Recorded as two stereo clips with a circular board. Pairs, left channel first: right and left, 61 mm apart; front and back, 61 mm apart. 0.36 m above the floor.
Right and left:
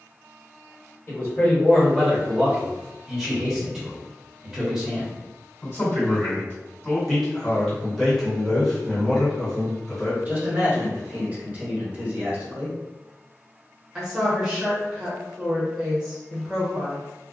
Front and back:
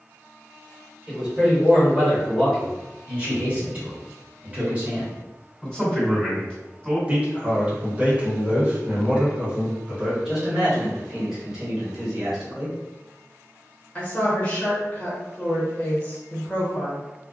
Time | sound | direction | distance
1.1 | a man speaking | 105° right | 1.3 m
3.1 | a man speaking | 160° left | 1.3 m
5.6 | a man speaking | 65° right | 1.6 m
7.1 | a man speaking | 170° right | 1.0 m
10.2 | a man speaking | 110° left | 1.3 m
13.9 | a woman speaking | 20° left | 1.1 m